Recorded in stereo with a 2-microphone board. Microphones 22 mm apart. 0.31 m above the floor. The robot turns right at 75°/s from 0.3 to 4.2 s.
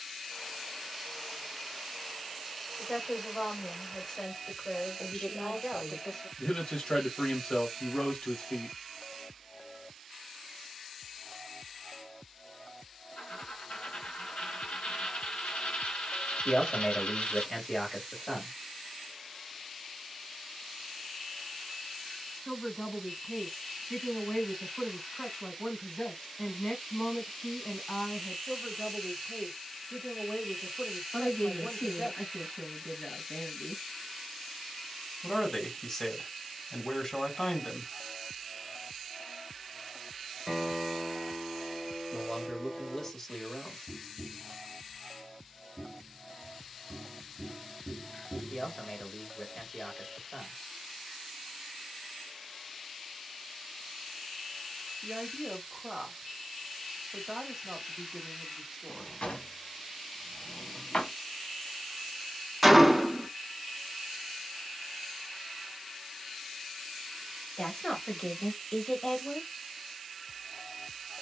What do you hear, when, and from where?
2.8 s a woman speaking: 20° right, 1.7 m; by 6.0 s 85° left, 1.7 m
5.0 s a woman speaking: 20° left (ahead or behind), 1.1 m
6.4 s a man speaking: 35° left (ahead or behind), 1.9 m
13.2 s a dropped coin: 80° left, 1.5 m
16.4 s a man speaking: 20° left (ahead or behind), 1.2 m
22.4 s a woman speaking: 50° left (ahead or behind), 2.5 m
28.5 s a woman speaking: 5° left (ahead or behind), 1.4 m
31.1 s a woman speaking: 50° left (ahead or behind), 2.5 m
35.2 s a man speaking: 20° left (ahead or behind), 1.7 m
40.5 s a piano: 20° right (ahead or behind), 1.3 m
42.1 s a man speaking: 15° left (ahead or behind), 1.0 m
43.9 s tapping: 75° right (ahead or behind), 0.6 m
48.5 s a man speaking: 20° left (ahead or behind), 1.0 m
55.0 s a woman speaking: 30° right (ahead or behind), 1.0 m
58.9 s a drawer: 60° left (ahead or behind), 0.8 m
62.6 s a gunshot: 10° right (ahead or behind), 0.6 m
67.6 s a woman speaking: 35° left (ahead or behind), 1.0 m